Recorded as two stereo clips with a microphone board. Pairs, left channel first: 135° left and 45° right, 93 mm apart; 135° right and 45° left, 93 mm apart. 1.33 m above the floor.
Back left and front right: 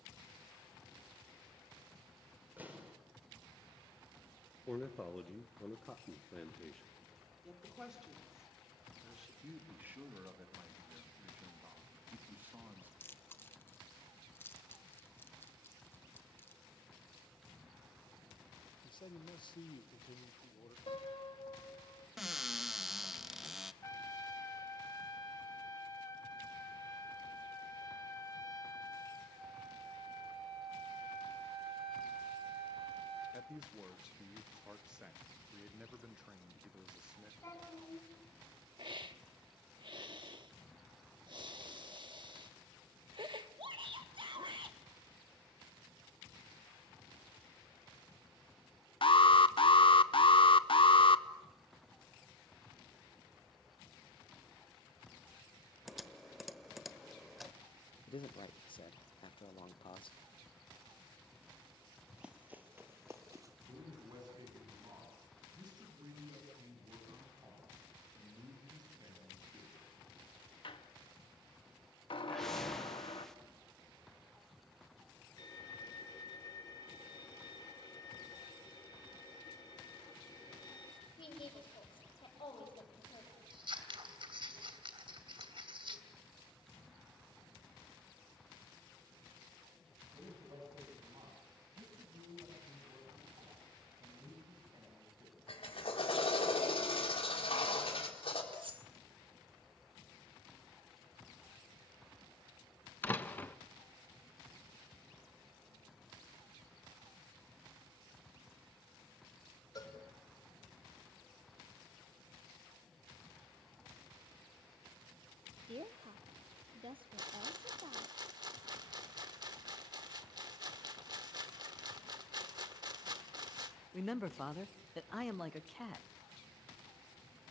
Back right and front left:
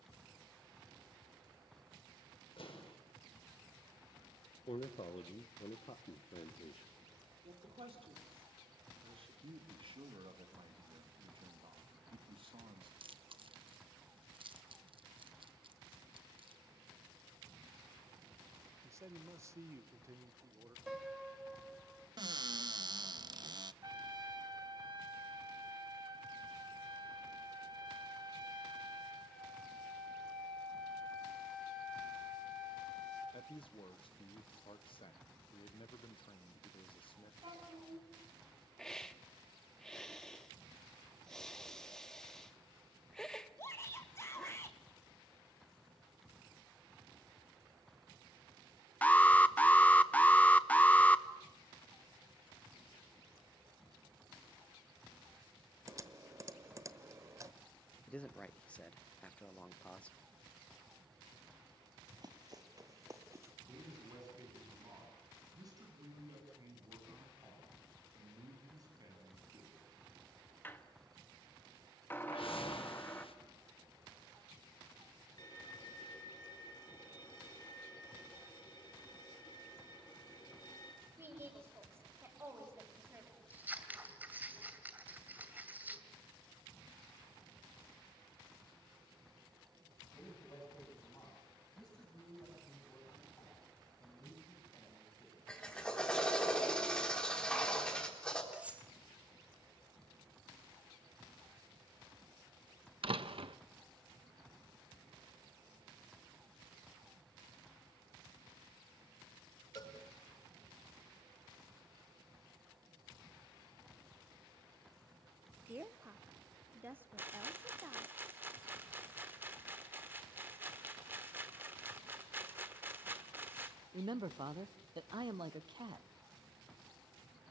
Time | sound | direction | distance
2.6 | an explosion | 115° right | 5.5 m
4.7 | a man speaking | 140° right | 1.0 m
7.4 | a woman speaking | 40° left | 4 m
9.4 | a man speaking | 25° left | 2.5 m
13.0 | chewing | 70° left | 1.1 m
18.8 | a man speaking | 105° left | 1.0 m
20.9 | a piano | 130° left | 1.6 m
22.2 | a cupboard door | 40° left | 0.5 m
23.8 | a trumpet | 85° left | 3 m
29.3 | a flute | 50° right | 7 m
33.3 | a man speaking | 125° right | 0.9 m
37.4 | a child speaking | 75° left | 8 m
38.8 | a hiss | 50° right | 1.1 m
43.6 | a shout | 75° right | 1.9 m
49.0 | an alarm | 150° left | 0.8 m
55.9 | typing on a keyboard | 40° left | 1.2 m
58.1 | a man speaking | 150° left | 0.5 m
62.1 | running footsteps | 35° left | 1.9 m
63.7 | a man speaking | 5° right | 9.5 m
70.6 | a squeak | 160° left | 1.4 m
72.3 | a whoosh | 140° right | 0.9 m
75.4 | a violin | straight behind | 7 m
81.2 | a woman speaking | 105° left | 6.5 m
83.5 | scissors | 25° right | 2.5 m
90.1 | a man speaking | 80° right | 8.5 m
95.5 | a drill | 145° left | 4 m
98.5 | cutlery clinking | 30° right | 2 m
103.0 | a door slam | 65° left | 1.1 m
109.8 | a cowbell | 175° right | 8 m
115.7 | a woman speaking | 20° right | 0.8 m
117.2 | a rattle | 20° right | 1.5 m
123.9 | a man speaking | 45° left | 0.8 m